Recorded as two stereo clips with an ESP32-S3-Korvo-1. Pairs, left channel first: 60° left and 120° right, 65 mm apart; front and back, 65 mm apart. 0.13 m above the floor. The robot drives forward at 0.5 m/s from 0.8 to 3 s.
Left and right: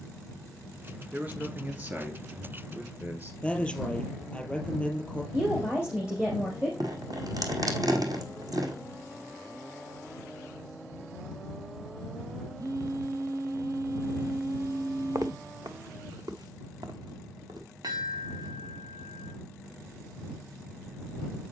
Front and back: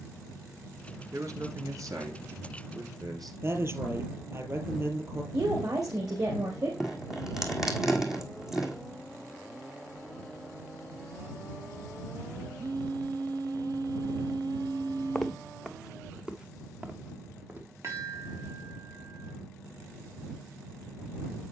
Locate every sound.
1.1 s a man speaking: straight behind, 2 m
3.4 s a woman speaking: 135° left, 3 m
5.3 s a woman speaking: 165° left, 3 m
6.8 s dripping: 95° right, 1.9 m
12.6 s a phone buzzing: 155° right, 0.9 m
15.2 s footsteps: 85° right, 1.1 m; by 17.7 s 115° right, 2.5 m
17.8 s a chime: 140° right, 4 m